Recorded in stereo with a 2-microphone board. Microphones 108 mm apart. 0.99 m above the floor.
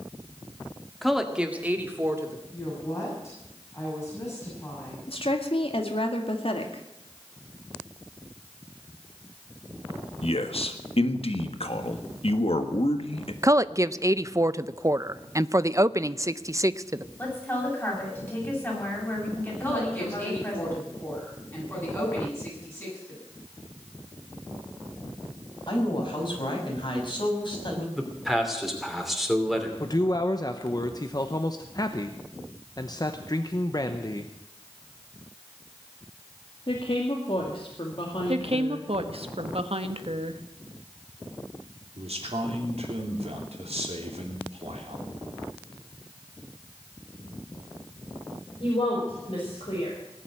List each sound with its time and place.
1.0 s a woman speaking: centre (ahead or behind), 1.7 m; by 2.4 s 30° right (ahead or behind), 2.5 m
2.5 s a woman speaking: 25° left (ahead or behind), 7 m
5.1 s a woman speaking: 60° left (ahead or behind), 2 m
10.2 s a man speaking: 65° left (ahead or behind), 1.4 m
13.4 s a woman speaking: 30° right (ahead or behind), 0.5 m
17.2 s a woman speaking: 20° left (ahead or behind), 7.5 m
19.6 s a woman speaking: 25° left (ahead or behind), 7.5 m
25.7 s a woman speaking: 50° left (ahead or behind), 5.5 m
27.9 s a man speaking: centre (ahead or behind), 2.5 m
29.8 s a man speaking: 40° left (ahead or behind), 0.9 m
36.7 s a woman speaking: 55° left (ahead or behind), 2.5 m
38.3 s a woman speaking: 65° right (ahead or behind), 1.4 m
42.0 s a man speaking: 75° right (ahead or behind), 3.5 m
48.6 s a woman speaking: 60° left (ahead or behind), 5.5 m